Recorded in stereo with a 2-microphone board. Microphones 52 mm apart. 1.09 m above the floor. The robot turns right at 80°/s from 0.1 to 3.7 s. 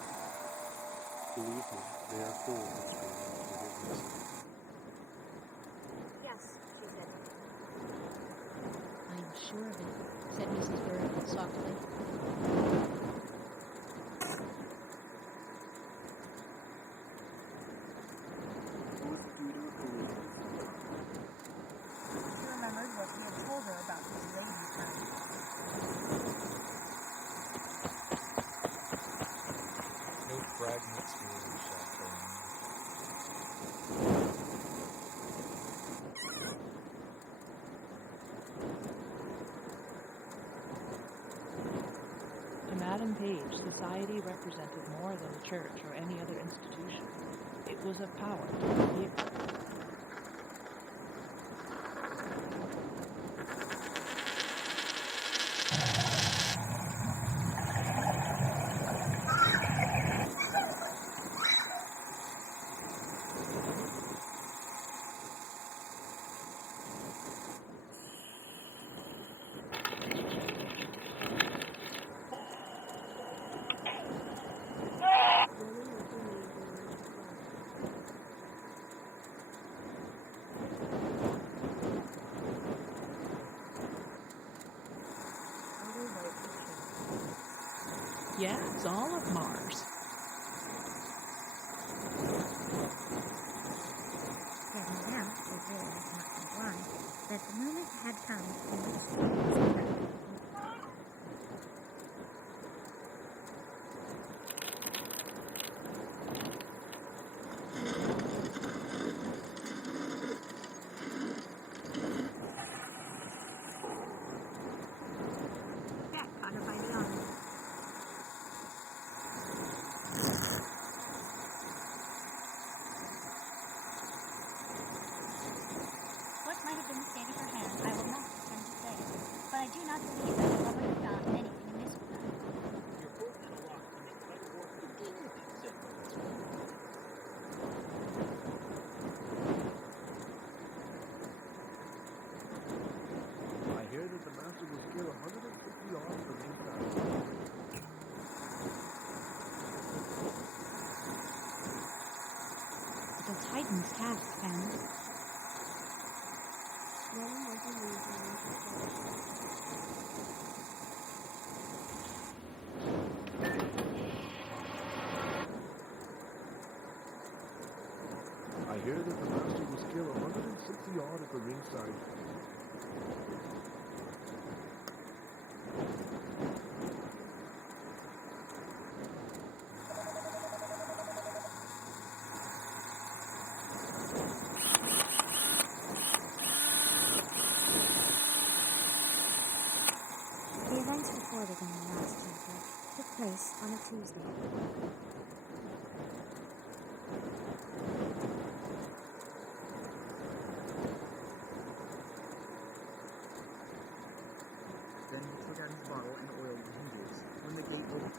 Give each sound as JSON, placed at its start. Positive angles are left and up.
{"t": 1.4, "sound": "a man speaking", "azimuth_deg": 180}
{"t": 6.2, "sound": "a woman speaking", "side_deg": 55}
{"t": 9.1, "sound": "a woman speaking", "side_deg": -20}
{"t": 14.2, "sound": "crushing", "side_deg": 65}
{"t": 19.0, "sound": "a man speaking", "side_deg": 50}
{"t": 22.4, "sound": "a woman speaking", "side_deg": -70}
{"t": 27.5, "sound": "running footsteps", "side_deg": 20}
{"t": 30.3, "sound": "a man speaking", "side_deg": 10}
{"t": 36.1, "sound": "a cupboard door", "side_deg": -50}
{"t": 42.7, "sound": "a woman speaking", "side_deg": 25}
{"t": 49.2, "sound": "a dropped coin", "side_deg": 0}
{"t": 55.7, "sound": "breathing", "side_deg": 40}
{"t": 59.3, "sound": "a scream", "side_deg": 80}
{"t": 67.9, "sound": "a hiss", "side_deg": 45}
{"t": 69.7, "sound": "crumpling", "side_deg": 25}
{"t": 72.3, "sound": "a baby crying", "side_deg": 40}
{"t": 75.6, "sound": "a woman speaking", "side_deg": 25}
{"t": 85.8, "sound": "a woman speaking", "side_deg": 40}
{"t": 88.4, "sound": "a woman speaking", "side_deg": 15}
{"t": 94.7, "sound": "a woman speaking", "side_deg": 50}
{"t": 100.5, "sound": "a cat meowing", "side_deg": -15}
{"t": 104.3, "sound": "a crack", "side_deg": -25}
{"t": 107.4, "sound": "crushing", "side_deg": -10}
{"t": 112.4, "sound": "a toilet flushing", "side_deg": -45}
{"t": 113.8, "sound": "an explosion", "side_deg": -65}
{"t": 116.1, "sound": "a woman speaking", "side_deg": 50}
{"t": 120.0, "sound": "tearing paper", "side_deg": 70}
{"t": 126.5, "sound": "a woman speaking", "side_deg": -15}
{"t": 133.0, "sound": "a woman speaking", "side_deg": -35}
{"t": 134.8, "sound": "a man speaking", "side_deg": 15}
{"t": 143.7, "sound": "a man speaking", "side_deg": 25}
{"t": 147.7, "sound": "a clunk", "side_deg": -50}
{"t": 153.2, "sound": "a woman speaking", "side_deg": -15}
{"t": 157.1, "sound": "a woman speaking", "side_deg": -65}
{"t": 161.9, "sound": "a microwave", "side_deg": -20}
{"t": 168.7, "sound": "a man speaking", "side_deg": -20}
{"t": 174.9, "sound": "a pop", "side_deg": -80}
{"t": 179.7, "sound": "a phone ringing", "side_deg": -70}
{"t": 184.6, "sound": "a drill", "side_deg": 40}
{"t": 190.7, "sound": "a woman speaking", "side_deg": -55}
{"t": 205.1, "sound": "a man speaking", "side_deg": 90}